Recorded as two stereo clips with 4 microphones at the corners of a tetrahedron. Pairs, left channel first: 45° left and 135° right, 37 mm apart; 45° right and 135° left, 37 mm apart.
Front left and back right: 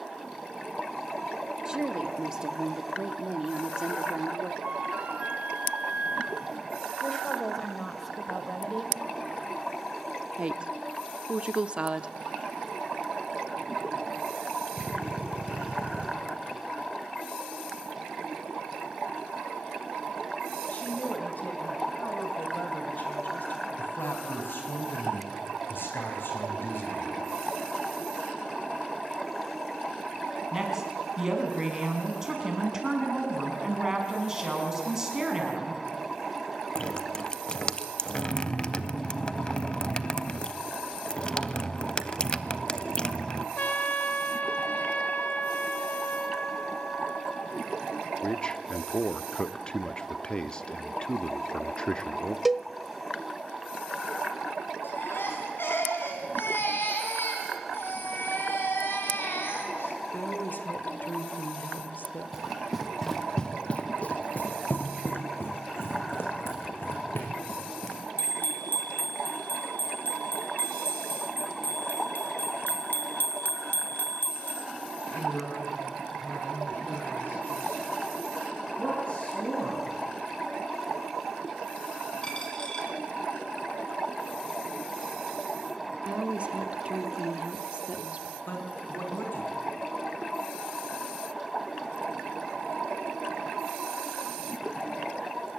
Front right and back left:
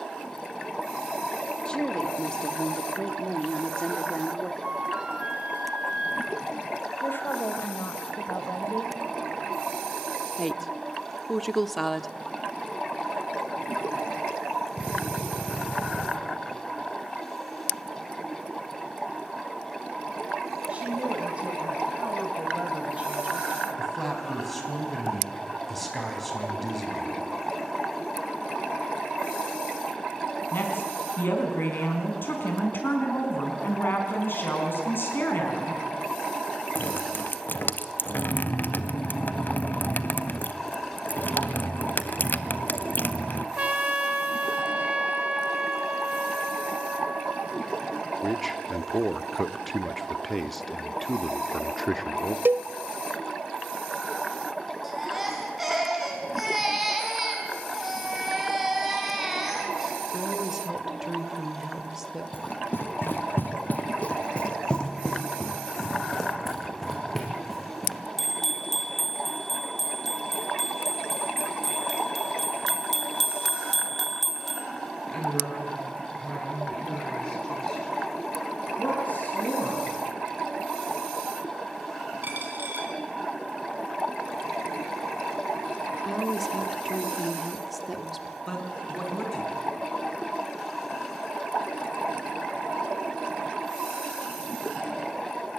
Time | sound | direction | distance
1.6 | a woman speaking | 85° right | 1.2 m
4.6 | a flute | 175° right | 2.5 m
7.0 | a woman speaking | 40° right | 2 m
10.4 | a woman speaking | 130° right | 0.7 m
14.8 | a drill | straight behind | 3.5 m
20.7 | a woman speaking | 85° left | 2.5 m
23.8 | a man speaking | 40° left | 4.5 m
30.5 | a woman speaking | 60° right | 5 m
36.8 | dripping | 20° right | 0.7 m
43.6 | a trumpet | 85° left | 2.0 m
48.2 | a man speaking | 35° left | 0.7 m
52.5 | a cowbell | 135° left | 0.7 m
54.8 | a baby crying | 50° left | 3.5 m
60.1 | a woman speaking | 60° left | 1.9 m
62.3 | running footsteps | 60° right | 1.6 m
68.2 | a bell | 40° left | 1.3 m
75.1 | a woman speaking | 25° left | 10 m
78.8 | a man speaking | 10° right | 9.5 m
82.2 | a dropped coin | 110° left | 4 m
86.0 | a woman speaking | 140° right | 1.5 m
88.5 | a man speaking | 25° left | 5 m